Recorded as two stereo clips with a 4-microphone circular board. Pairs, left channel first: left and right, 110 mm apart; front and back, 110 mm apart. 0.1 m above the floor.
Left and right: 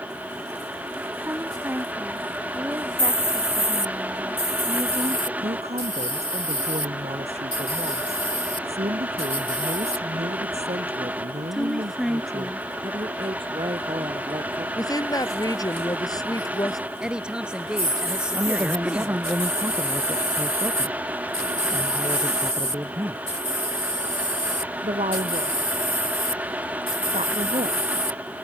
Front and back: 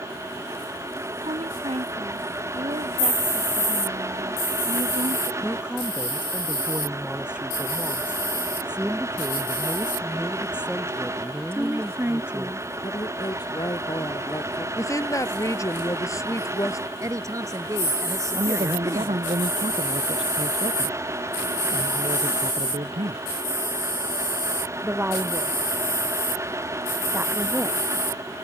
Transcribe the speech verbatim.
New convents and adjoining monasteries and mosques soon became the most noted center of learning and culture. W H Roy Within that region where the sweet west Eddie Thompson gave and his on the other hand, the government women's temple was its first open. And how was its capital being held? The Valley War. That was it.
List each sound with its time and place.
1.2 s a woman speaking: 160° right
5.4 s a woman speaking: 100° right
11.5 s a woman speaking: 175° right
12.8 s a woman speaking: 50° right
14.8 s a woman speaking: 50° left
17.0 s a woman speaking: 165° right
18.3 s a man speaking: 160° right
24.8 s a woman speaking: 105° right